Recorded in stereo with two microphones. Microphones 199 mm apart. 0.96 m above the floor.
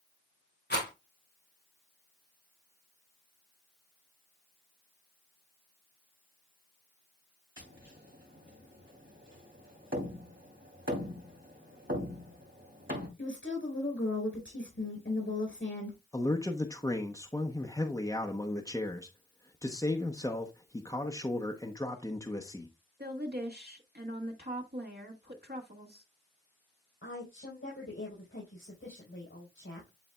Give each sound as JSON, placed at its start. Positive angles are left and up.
{"t": 0.7, "sound": "a rattle", "side_deg": 55, "distance_m": 4.5}
{"t": 7.6, "sound": "tapping", "side_deg": -75, "distance_m": 3.5}
{"t": 13.2, "sound": "a woman speaking", "side_deg": 75, "distance_m": 4.5}
{"t": 16.1, "sound": "a man speaking", "side_deg": 15, "distance_m": 0.8}
{"t": 23.0, "sound": "a woman speaking", "side_deg": -55, "distance_m": 1.6}
{"t": 27.0, "sound": "a woman speaking", "side_deg": 80, "distance_m": 4.5}